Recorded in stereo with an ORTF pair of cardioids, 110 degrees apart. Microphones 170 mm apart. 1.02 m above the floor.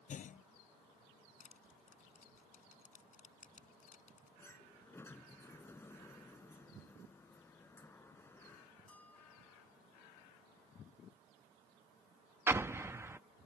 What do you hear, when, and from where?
0.1 s a clunk: 50° left
1.4 s crushing: 45° left
4.4 s a sliding door: 15° left
8.9 s a bell: 10° left
12.5 s an explosion: 15° right